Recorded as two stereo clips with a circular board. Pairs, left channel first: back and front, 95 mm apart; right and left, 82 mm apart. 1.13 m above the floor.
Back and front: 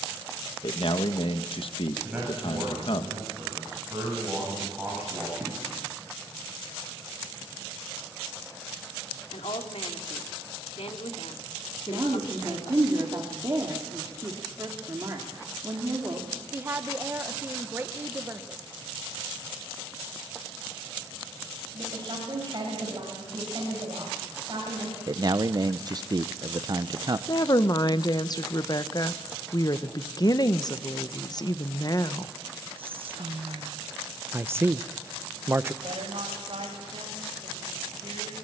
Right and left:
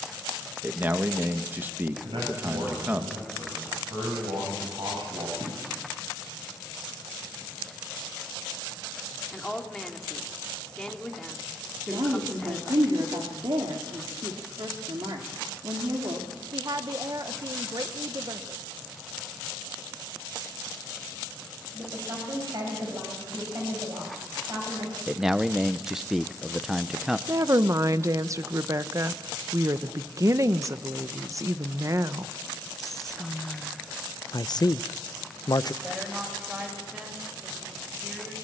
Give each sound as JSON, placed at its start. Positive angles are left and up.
{"t": 0.6, "sound": "a man speaking", "azimuth_deg": 155, "distance_m": 1.2}
{"t": 2.0, "sound": "a man speaking", "azimuth_deg": 75, "distance_m": 8.0}
{"t": 5.4, "sound": "an explosion", "azimuth_deg": 65, "distance_m": 4.5}
{"t": 9.3, "sound": "a woman speaking", "azimuth_deg": -170, "distance_m": 2.0}
{"t": 11.9, "sound": "a woman speaking", "azimuth_deg": 60, "distance_m": 2.5}
{"t": 16.5, "sound": "a woman speaking", "azimuth_deg": 60, "distance_m": 1.0}
{"t": 21.7, "sound": "a woman speaking", "azimuth_deg": 50, "distance_m": 5.0}
{"t": 25.1, "sound": "a man speaking", "azimuth_deg": 10, "distance_m": 0.6}
{"t": 27.3, "sound": "a woman speaking", "azimuth_deg": 135, "distance_m": 0.8}
{"t": 32.8, "sound": "whispering", "azimuth_deg": -5, "distance_m": 1.1}
{"t": 34.3, "sound": "a man speaking", "azimuth_deg": -65, "distance_m": 0.6}
{"t": 35.8, "sound": "a woman speaking", "azimuth_deg": 15, "distance_m": 6.0}